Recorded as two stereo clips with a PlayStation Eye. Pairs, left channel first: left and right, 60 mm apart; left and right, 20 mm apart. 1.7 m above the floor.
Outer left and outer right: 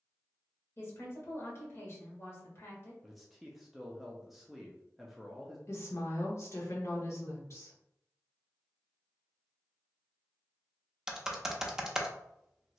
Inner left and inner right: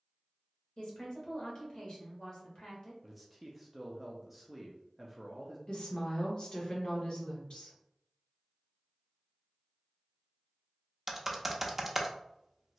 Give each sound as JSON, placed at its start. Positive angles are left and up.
{"t": 0.8, "sound": "a woman speaking", "side_deg": 45, "distance_m": 1.4}
{"t": 3.0, "sound": "a man speaking", "side_deg": -5, "distance_m": 0.5}
{"t": 5.7, "sound": "a woman speaking", "side_deg": 50, "distance_m": 1.0}
{"t": 11.1, "sound": "typing on a keyboard", "side_deg": -10, "distance_m": 0.5}